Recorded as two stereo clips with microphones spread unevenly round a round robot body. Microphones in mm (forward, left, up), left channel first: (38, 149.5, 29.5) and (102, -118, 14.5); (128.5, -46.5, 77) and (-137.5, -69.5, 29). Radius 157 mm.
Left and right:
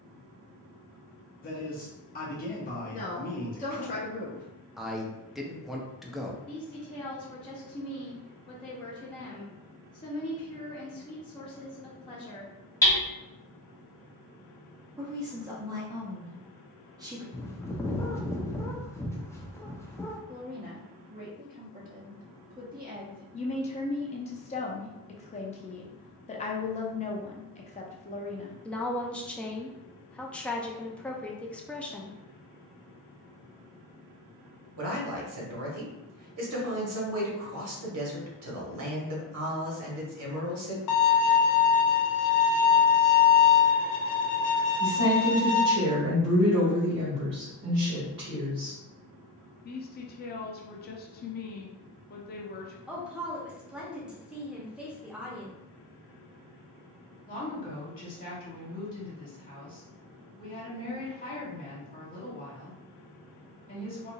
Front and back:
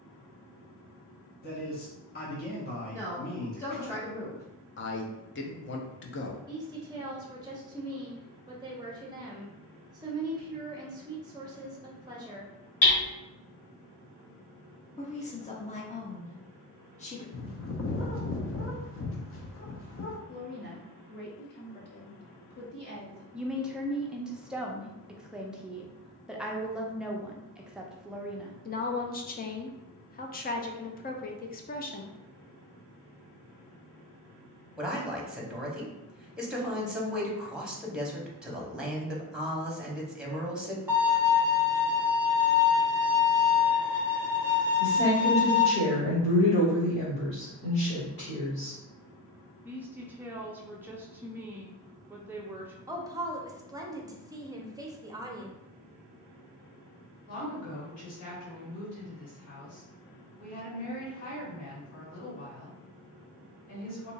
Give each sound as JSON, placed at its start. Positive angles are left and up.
{"t": 1.4, "sound": "a man speaking", "azimuth_deg": 60, "distance_m": 1.0}
{"t": 2.9, "sound": "a woman speaking", "azimuth_deg": 95, "distance_m": 0.7}
{"t": 4.8, "sound": "a man speaking", "azimuth_deg": 5, "distance_m": 0.7}
{"t": 6.5, "sound": "a woman speaking", "azimuth_deg": 160, "distance_m": 0.7}
{"t": 12.8, "sound": "hammering", "azimuth_deg": 25, "distance_m": 1.7}
{"t": 15.0, "sound": "a woman speaking", "azimuth_deg": -40, "distance_m": 0.7}
{"t": 17.3, "sound": "a bird", "azimuth_deg": 25, "distance_m": 0.6}
{"t": 20.3, "sound": "a woman speaking", "azimuth_deg": -40, "distance_m": 1.4}
{"t": 23.3, "sound": "a woman speaking", "azimuth_deg": 130, "distance_m": 0.5}
{"t": 28.6, "sound": "a woman speaking", "azimuth_deg": 15, "distance_m": 0.5}
{"t": 34.8, "sound": "a man speaking", "azimuth_deg": -95, "distance_m": 1.1}
{"t": 40.9, "sound": "a violin", "azimuth_deg": 95, "distance_m": 0.6}
{"t": 44.8, "sound": "a woman speaking", "azimuth_deg": -40, "distance_m": 1.7}
{"t": 49.6, "sound": "a woman speaking", "azimuth_deg": 125, "distance_m": 0.5}
{"t": 52.9, "sound": "a woman speaking", "azimuth_deg": -150, "distance_m": 0.7}
{"t": 57.3, "sound": "a woman speaking", "azimuth_deg": 45, "distance_m": 2.0}